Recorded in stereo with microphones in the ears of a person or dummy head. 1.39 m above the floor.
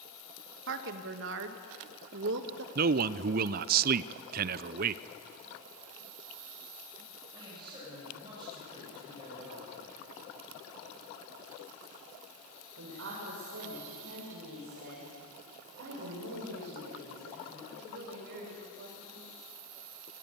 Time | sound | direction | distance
0.7 | a woman speaking | 65° right (ahead or behind) | 1.9 m
2.8 | a man speaking | 45° right (ahead or behind) | 0.5 m
7.3 | a man speaking | 25° right (ahead or behind) | 9 m
12.8 | a woman speaking | 80° right | 6 m
17.7 | a woman speaking | 60° right (ahead or behind) | 6.5 m